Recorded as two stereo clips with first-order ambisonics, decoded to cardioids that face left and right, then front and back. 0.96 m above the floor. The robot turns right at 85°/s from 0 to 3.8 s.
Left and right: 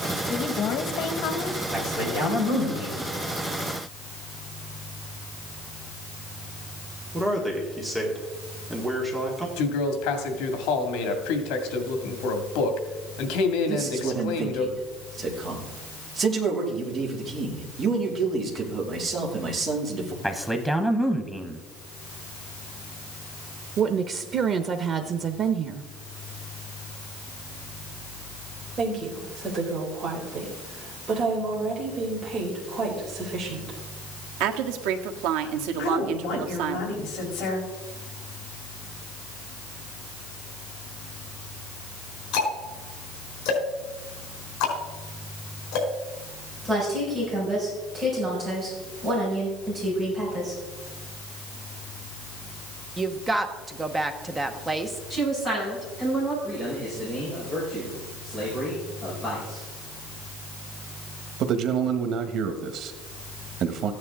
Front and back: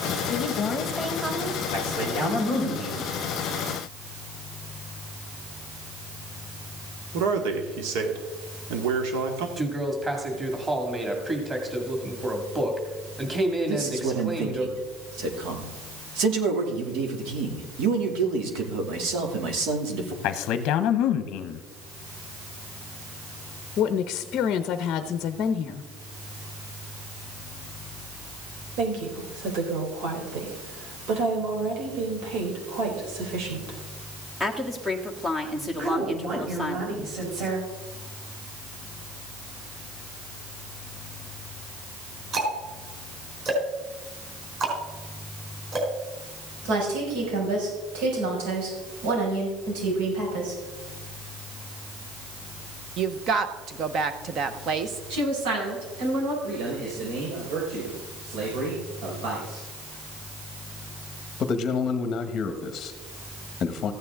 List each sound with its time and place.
0.3 s a woman speaking: 15° left, 1.2 m; by 1.6 s 125° left, 1.2 m
1.7 s a man speaking: straight ahead, 5 m; by 3.1 s 120° left, 5 m
7.1 s a man speaking: 175° right, 2 m
9.6 s a man speaking: 105° left, 2 m
13.7 s a man speaking: 155° right, 2.5 m
20.2 s a man speaking: 5° right, 0.8 m
23.8 s a woman speaking: 40° right, 0.7 m
28.8 s a woman speaking: 155° right, 3.5 m
34.4 s a woman speaking: 95° right, 1.5 m
35.8 s a woman speaking: 140° left, 5 m
42.3 s ticking: 125° left, 4.5 m
46.6 s a woman speaking: 165° right, 6 m
53.0 s a woman speaking: 160° right, 0.9 m
55.1 s a woman speaking: straight behind, 7 m
56.4 s a man speaking: straight behind, 5 m
61.4 s a man speaking: 55° right, 1.3 m